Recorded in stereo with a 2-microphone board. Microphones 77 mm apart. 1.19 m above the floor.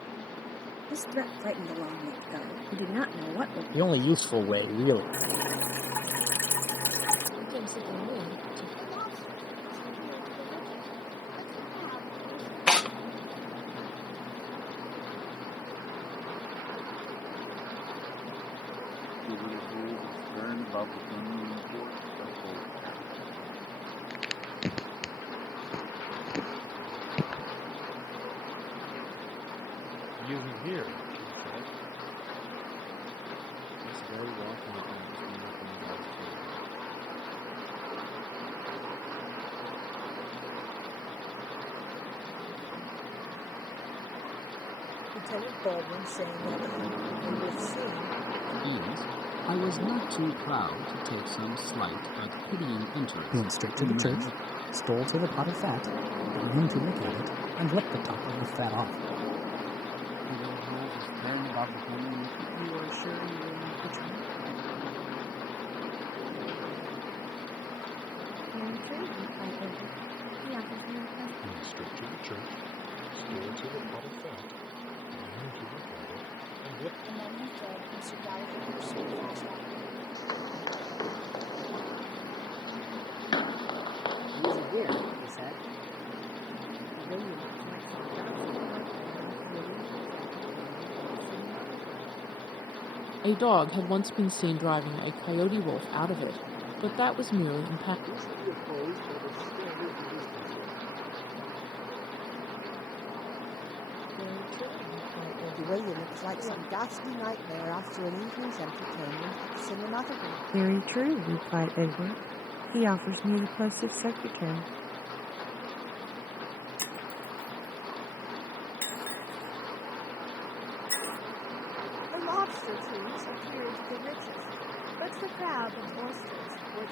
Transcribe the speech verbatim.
This threat frightened the long-necked fellow, who did not know what would be. The only useful way, really. You here, she said. This very welcome event is being organized here. Lieutenant Baldwin saying that he would see. Yes, I was not too proud to take some slight but pitying interest. He went straight to the church, stole to the pot of fat, got him to look at it, and licked the top of the fat off. You are sure you will make the trip? I'm intrigued, I think. He offers me a question. He went straight to the church, stole to the pot of fat, got him to look at it, and licked the moment he said, Mister Gallagher pursued fast after him. He isn't here, he said. Then you might find A dog had once been seen driving a coyote wolf out of it, but that was merely impacted. The way you look like some ghastly nightmare after an evening's entertainment at the cinematograph. Very true, replied Edward. He offers me the place of secretary. The lobster trees appeared the richest, but the crab and oysters were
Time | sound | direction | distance
0.9 | a woman speaking | 50° right (ahead or behind) | ?
3.7 | a man speaking | 65° left (ahead or behind) | ?
5.1 | dripping | 30° left (ahead or behind) | ?
7.4 | a woman speaking | 85° right | ?
8.8 | a woman speaking | 70° left (ahead or behind) | ?
12.7 | tearing paper | 10° right (ahead or behind) | ?
19.3 | a man speaking | 60° left (ahead or behind) | ?
24.1 | a crack | 10° left (ahead or behind) | ?
30.2 | a man speaking | 20° right (ahead or behind) | ?
33.8 | a man speaking | 80° right | ?
45.1 | a woman speaking | 40° left (ahead or behind) | ?
48.6 | a man speaking | 80° left | ?
53.3 | a man speaking | 45° right (ahead or behind) | ?
60.3 | a man speaking | 80° right | ?
62.4 | a woman speaking | 40° left (ahead or behind) | ?
68.5 | a woman speaking | 20° right (ahead or behind) | ?
71.4 | a man speaking | 15° right (ahead or behind) | ?
77.1 | a woman speaking | 5° right (ahead or behind) | ?
80.2 | running footsteps | 60° left (ahead or behind) | ?
84.3 | a man speaking | 40° right (ahead or behind) | ?
87.0 | a woman speaking | 25° right (ahead or behind) | ?
93.2 | a woman speaking | 85° left | ?
98.1 | a man speaking | 65° right (ahead or behind) | ?
104.2 | a woman speaking | 80° left | ?
105.6 | a woman speaking | 45° left (ahead or behind) | ?
110.5 | a woman speaking | 25° right (ahead or behind) | ?
116.8 | breaking glass | 30° left (ahead or behind) | ?
122.1 | a woman speaking | 35° right (ahead or behind) | ?